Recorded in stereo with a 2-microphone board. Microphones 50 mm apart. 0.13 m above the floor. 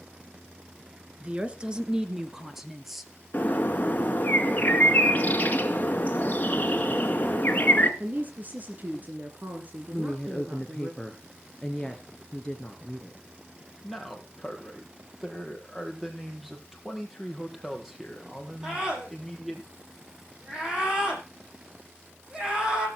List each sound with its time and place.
1.2 s a woman speaking: 25° right (ahead or behind), 1.4 m; by 3.1 s 5° right (ahead or behind), 2 m
3.3 s a bird: 35° left (ahead or behind), 1.9 m
8.0 s a woman speaking: 35° right (ahead or behind), 1.7 m
9.9 s a woman speaking: 10° left (ahead or behind), 1.5 m
13.8 s a man speaking: centre (ahead or behind), 3.5 m
18.6 s a scream: 20° right (ahead or behind), 7 m